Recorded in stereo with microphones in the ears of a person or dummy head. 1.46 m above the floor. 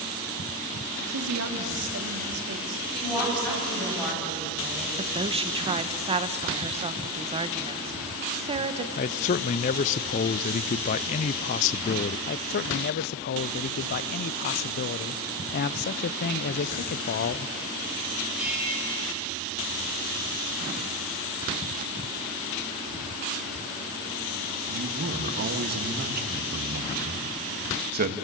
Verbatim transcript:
His youngest studied his face. He walks up to Remarkably grave, as though she tried to satisfy herself with these arguments. Sarah did. I'd certainly never supposed that he could by any possibility. I'd certainly never supposed that he could by any possibility have such a thing as a cricket ball. You were always much bigger, Mark, said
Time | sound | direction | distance
1.0 | a woman speaking | 75° right (ahead or behind) | 3 m
2.9 | a woman speaking | 5° left (ahead or behind) | 8 m
5.0 | a woman speaking | 25° right (ahead or behind) | 1.2 m
9.0 | a man speaking | 40° left (ahead or behind) | 0.5 m
12.3 | a man speaking | 55° left (ahead or behind) | 0.7 m
18.4 | a bell | 5° right (ahead or behind) | 7 m
24.7 | a man speaking | 45° right (ahead or behind) | 2.0 m